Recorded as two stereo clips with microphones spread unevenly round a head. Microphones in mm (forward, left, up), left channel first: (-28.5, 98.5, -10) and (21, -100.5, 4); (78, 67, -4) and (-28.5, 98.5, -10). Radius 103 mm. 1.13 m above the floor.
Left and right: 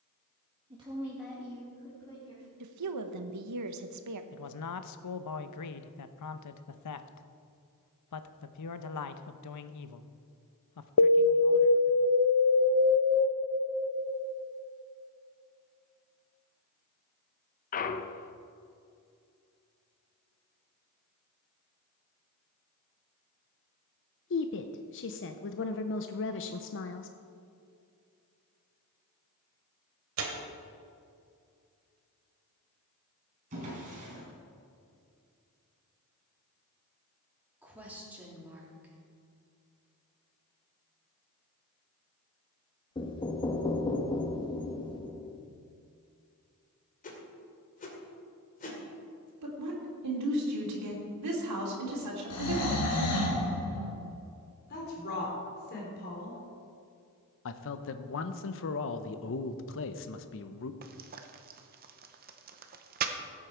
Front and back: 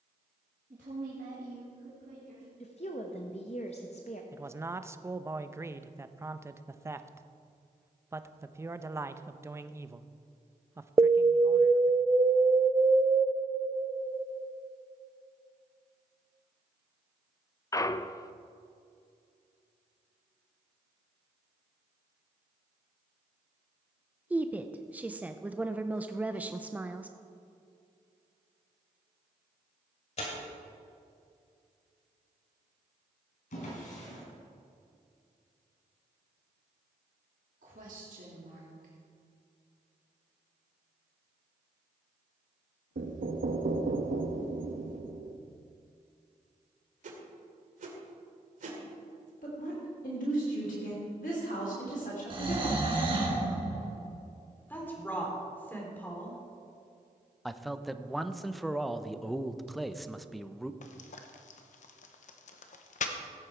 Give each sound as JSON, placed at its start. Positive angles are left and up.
{"t": 0.7, "sound": "a woman speaking", "azimuth_deg": -140, "distance_m": 1.5}
{"t": 2.6, "sound": "a woman speaking", "azimuth_deg": -75, "distance_m": 1.0}
{"t": 4.3, "sound": "a man speaking", "azimuth_deg": 95, "distance_m": 0.7}
{"t": 11.0, "sound": "an alarm", "azimuth_deg": 95, "distance_m": 0.7}
{"t": 17.7, "sound": "a clunk", "azimuth_deg": 50, "distance_m": 0.6}
{"t": 24.3, "sound": "a woman speaking", "azimuth_deg": 90, "distance_m": 0.6}
{"t": 30.2, "sound": "tearing paper", "azimuth_deg": -60, "distance_m": 1.8}
{"t": 33.5, "sound": "a drawer", "azimuth_deg": -20, "distance_m": 4.0}
{"t": 37.6, "sound": "a woman speaking", "azimuth_deg": -160, "distance_m": 3.0}
{"t": 43.0, "sound": "knocking", "azimuth_deg": 175, "distance_m": 0.9}
{"t": 47.0, "sound": "a whoosh", "azimuth_deg": 160, "distance_m": 2.0}
{"t": 49.4, "sound": "a woman speaking", "azimuth_deg": -65, "distance_m": 3.0}
{"t": 52.3, "sound": "snoring", "azimuth_deg": 120, "distance_m": 3.5}
{"t": 54.7, "sound": "a woman speaking", "azimuth_deg": 60, "distance_m": 3.5}
{"t": 57.5, "sound": "a man speaking", "azimuth_deg": 75, "distance_m": 0.8}
{"t": 60.8, "sound": "frying", "azimuth_deg": -25, "distance_m": 0.8}